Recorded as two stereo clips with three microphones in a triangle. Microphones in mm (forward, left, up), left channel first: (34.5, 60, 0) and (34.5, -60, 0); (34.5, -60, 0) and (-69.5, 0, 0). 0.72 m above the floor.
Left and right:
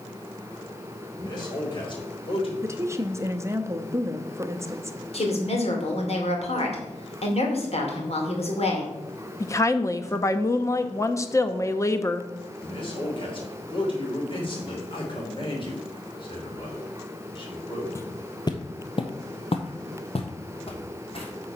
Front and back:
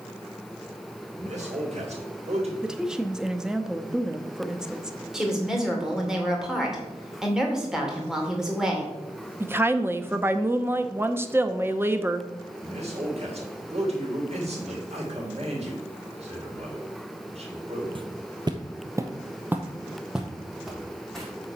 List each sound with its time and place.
1.2 s a man speaking: 145° left, 3 m; by 2.5 s 130° left, 3.5 m
2.6 s a woman speaking: 130° right, 0.7 m
5.1 s a woman speaking: 65° left, 2.5 m
9.4 s a woman speaking: 105° left, 0.6 m
12.6 s a man speaking: 130° left, 3 m
17.9 s footsteps: 145° left, 0.9 m; by 21.3 s 55° left, 1.9 m